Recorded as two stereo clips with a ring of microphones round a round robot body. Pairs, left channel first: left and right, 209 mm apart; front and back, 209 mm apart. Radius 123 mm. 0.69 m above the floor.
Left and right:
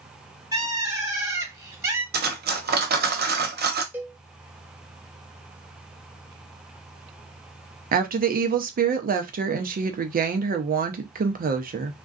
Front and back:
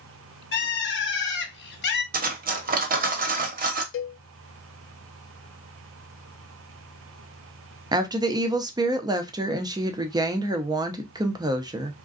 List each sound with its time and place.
0.5 s a bird: 15° right, 1.2 m
2.1 s cutlery clinking: 130° right, 0.9 m
3.9 s a cowbell: 10° right, 0.5 m
7.9 s a woman speaking: 115° right, 0.8 m